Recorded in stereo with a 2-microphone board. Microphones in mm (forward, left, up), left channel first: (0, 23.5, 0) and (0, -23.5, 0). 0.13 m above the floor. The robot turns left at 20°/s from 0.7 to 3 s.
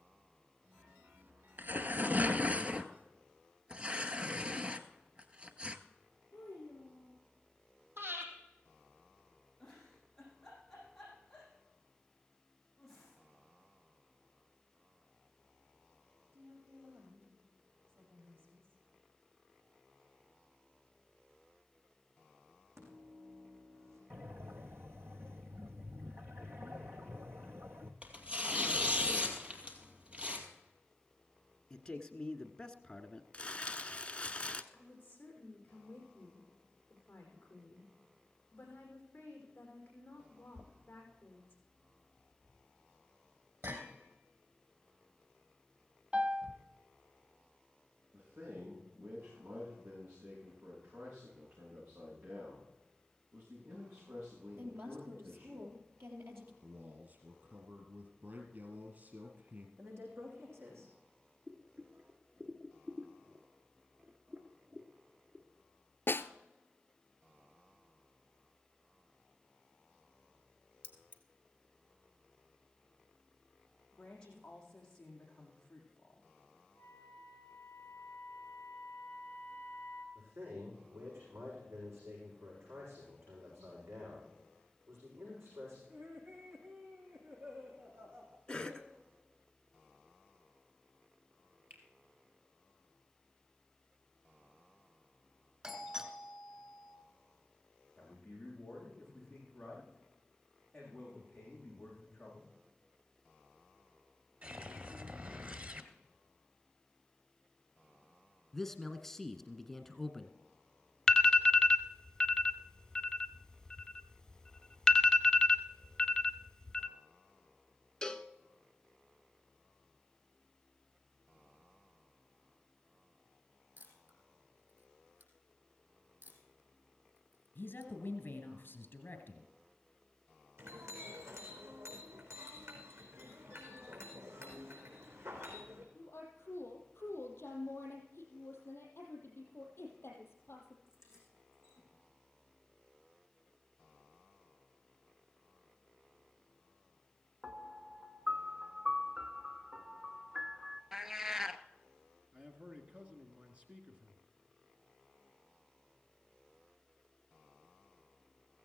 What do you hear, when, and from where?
1.6 s tearing paper: 50° right (ahead or behind), 1.0 m; by 5.8 s 25° right (ahead or behind), 1.0 m
6.3 s a child speaking: 60° left (ahead or behind), 5.5 m
8.0 s breathing: 60° right (ahead or behind), 2.5 m
9.6 s a giggle: 5° left (ahead or behind), 7.5 m
16.3 s a woman speaking: 65° right (ahead or behind), 6 m
22.8 s a microwave: 75° right (ahead or behind), 6 m
24.1 s breathing: 65° right (ahead or behind), 1.2 m
28.0 s tearing paper: 30° right (ahead or behind), 2.5 m
31.7 s a man speaking: 15° left (ahead or behind), 1.3 m
33.3 s crumpling: 25° left (ahead or behind), 0.9 m
34.7 s a woman speaking: 30° left (ahead or behind), 5.5 m
40.5 s knocking: 60° right (ahead or behind), 3.5 m
46.1 s a piano: 20° right (ahead or behind), 0.9 m
48.1 s a man speaking: 55° right (ahead or behind), 9 m
54.6 s a woman speaking: 65° right (ahead or behind), 3.5 m
56.6 s a man speaking: 40° right (ahead or behind), 2 m
59.8 s a woman speaking: 70° right (ahead or behind), 7.5 m
61.5 s boiling: 35° right (ahead or behind), 1.8 m
66.1 s a snare drum: 55° left (ahead or behind), 0.7 m
70.8 s keys jangling: 30° left (ahead or behind), 1.7 m
73.9 s a woman speaking: 15° left (ahead or behind), 5.5 m
76.8 s a flute: 55° left (ahead or behind), 8 m
80.2 s a man speaking: 80° right, 8 m
85.9 s laughter: 60° right (ahead or behind), 9 m
88.5 s a cough: 15° left (ahead or behind), 1.6 m
91.7 s a finger snap: 35° right (ahead or behind), 3 m
95.6 s a doorbell: 20° right (ahead or behind), 2 m
98.0 s a man speaking: 10° left (ahead or behind), 8.5 m
104.4 s a whoosh: 35° right (ahead or behind), 1.7 m
108.5 s a man speaking: 10° left (ahead or behind), 1.3 m
111.1 s an alarm: 15° left (ahead or behind), 0.9 m
118.0 s a cowbell: 15° left (ahead or behind), 0.8 m
123.8 s a camera shutter: 45° right (ahead or behind), 3 m
127.5 s a man speaking: 40° left (ahead or behind), 2.5 m
130.6 s a clink: 70° right (ahead or behind), 4 m
135.9 s a woman speaking: 60° left (ahead or behind), 5 m
140.9 s keys jangling: 20° right (ahead or behind), 5.5 m
147.4 s a piano: 15° right (ahead or behind), 0.9 m
150.9 s a cat meowing: 15° right (ahead or behind), 0.6 m
152.3 s a man speaking: 30° right (ahead or behind), 2 m